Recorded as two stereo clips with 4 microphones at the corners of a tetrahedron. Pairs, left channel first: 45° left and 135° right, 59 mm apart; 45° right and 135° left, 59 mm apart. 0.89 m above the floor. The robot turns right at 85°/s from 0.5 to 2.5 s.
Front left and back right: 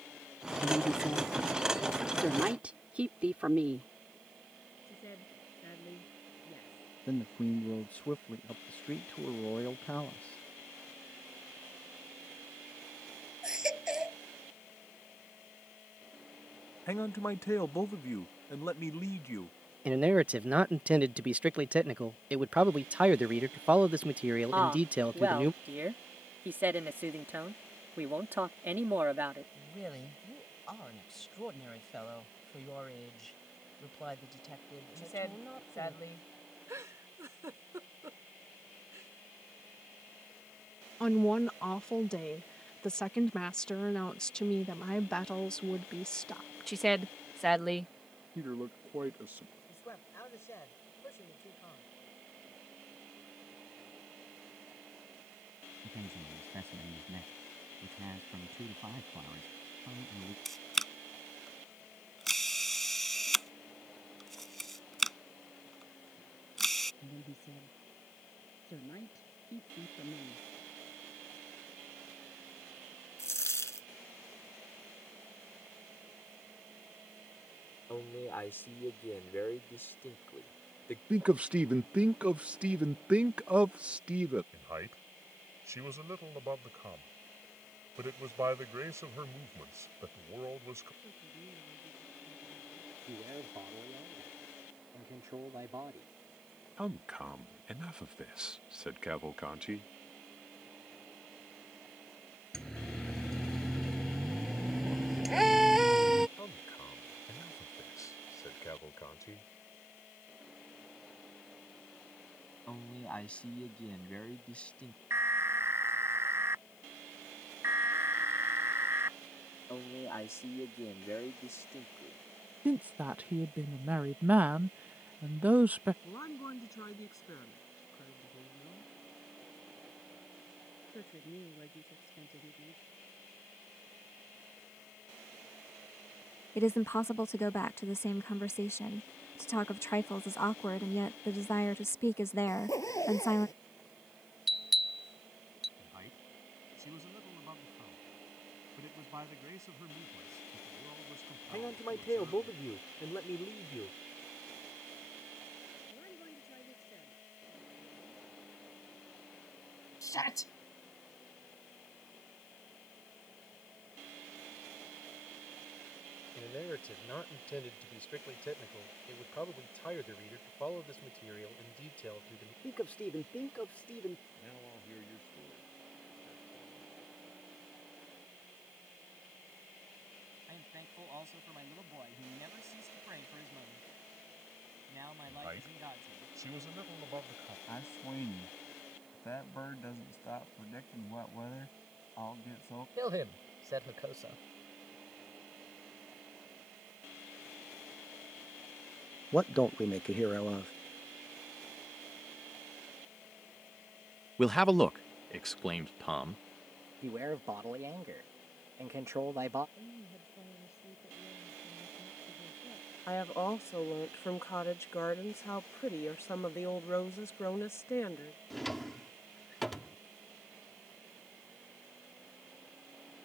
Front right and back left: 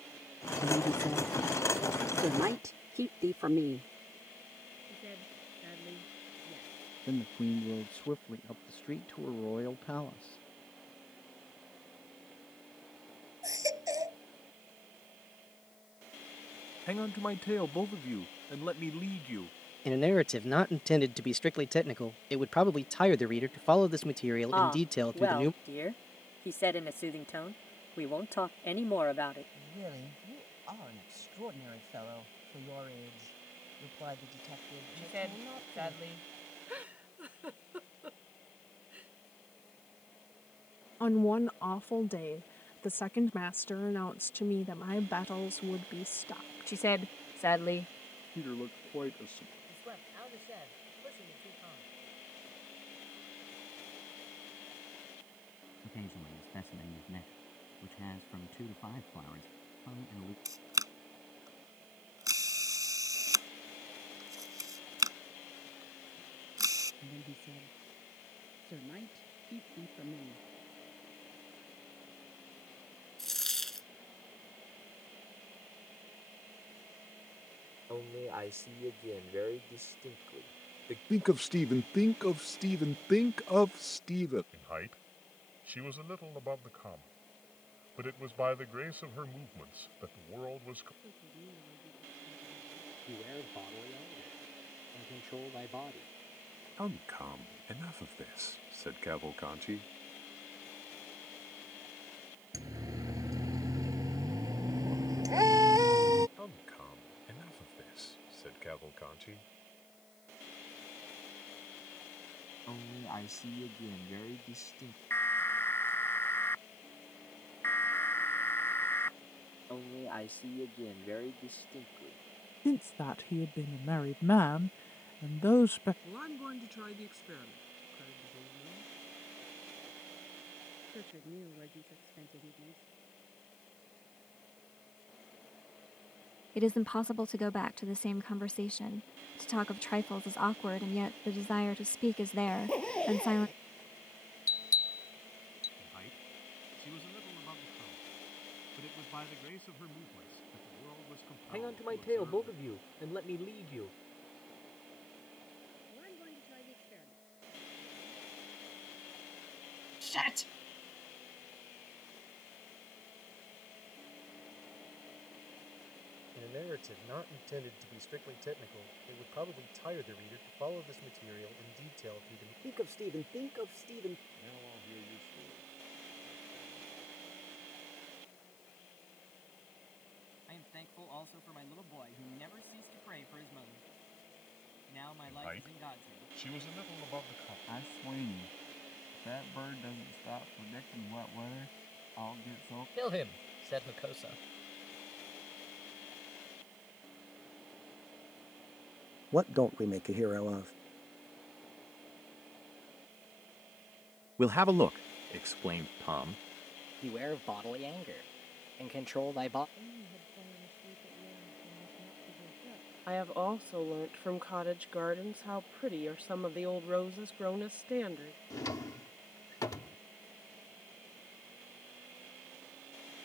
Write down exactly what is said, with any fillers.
And he said, "Sir knight, keep thee from me." She said, sadly, yes. Then the queen rode swiftly up the street to her royal palace. Hang on to my tail, both of you, and let me lead you. In a narrative not intended to be strictly technical, it would probably tire the reader to follow this material ah, in detail through well, the new... dear, he said in a soothing tone, we won't talk any more about it. Really, you are an extraordinary fellow for your age, replied the detective. She said, not sadly. On one awful day, the second master announced to me that my battles would be stopped. She said, sadly. Peter looked quite a... He swept out of the shed, pushing the two cons. Occasionally, a specimen is met, which has from two to five flowers, hung in a loop. And then he said, "Sir knight, keep thee from me." Only I see again very distinctly. Think of Stephen, think of Stephen, think of Stephen. In height, she was a little above the common, but it was by the grace of her movements that the world was... Beware bodily anger, and control thy body. Come, come, enough of this, said Cavalcanti. Cavalcanti. Only I see again very distinct. Only I see again very distinctly. Since that he had been a married man, and those spec- Well, I'm going to try the experiment, cried the baby. Gertrude knew where Dietrich spent his evenings. It is impossible to go back to the same conversation. To talk of trifles is awkward, and yet the desire to speak is there, and silence. In height, she was a little above the crown, but it was by the grace of her movements that the world was compelled. Hang on to my to tail, both of you, and let me lead you. Well, I'm going to try the experiment. Shit! In a narrative not intended to be strictly technical, it would probably tire the reader to follow this material in detail through the... Think of Stephen, think of Stephen. Now I'll hear your story. I am thankful also for my little boy who never ceased to pray for his mother. Now my life right. is in God's hands. She was a little above the cup. I swing. If that bird doesn't stop predicting wet weather, I'll get so... Kill him, said Hokosa. What don't we make a hero of? We'll have a look, exclaimed Tom. Beware of bodily anger, and control thy body. I have also learnt from cottage gardens how pretty are some of the old roses grown as standard.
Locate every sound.
0.6 s a woman speaking: straight ahead; by 3.9 s 160° left
4.8 s a woman speaking: 75° left
7.1 s a man speaking: straight ahead
13.4 s a baby crying: 150° left
16.9 s a man speaking: 15° left
19.9 s a man speaking: 105° right
24.5 s a woman speaking: 85° right
29.6 s a woman speaking: 130° left
35.0 s a woman speaking: 70° left
36.7 s a giggle: 165° right
41.0 s a woman speaking: 25° right
46.7 s a woman speaking: 40° right
48.4 s a man speaking: 95° right
49.7 s a man speaking: 85° left
55.8 s a man speaking: 95° right
60.5 s a camera shutter: 130° left
67.0 s a woman speaking: 40° left
73.2 s a dropped coin: 40° left
77.9 s a man speaking: 95° left
81.1 s a man speaking: 130° right
84.5 s a man speaking: 165° right
91.0 s a woman speaking: 160° left
93.1 s a man speaking: 145° right
96.8 s a man speaking: 155° left
102.5 s a siren: 125° left; by 106.3 s 145° left
106.4 s a man speaking: 40° left
112.7 s a man speaking: 25° right
115.1 s an alarm: 95° right
119.7 s a man speaking: 15° left
122.7 s a woman speaking: 80° right
126.0 s a woman speaking: 50° left
130.9 s a woman speaking: 85° left
136.6 s a woman speaking: 20° left
142.5 s a zipper: 30° left
144.5 s a bell: 50° right
145.8 s a man speaking: 110° right
151.5 s a man speaking: 15° left
155.9 s a woman speaking: 25° left
160.0 s a shout: 45° left
166.3 s a man speaking: 110° left
172.6 s a man speaking: 110° left
174.4 s a man speaking: 110° left
180.5 s a man speaking: 100° right
185.3 s a man speaking: 120° right
187.7 s a man speaking: 5° left
193.0 s a man speaking: 140° right
199.3 s a man speaking: 115° left
204.4 s a man speaking: 130° left
207.0 s a man speaking: 140° right
209.8 s a woman speaking: 85° left
213.1 s a woman speaking: 75° left
218.5 s a drawer: 40° right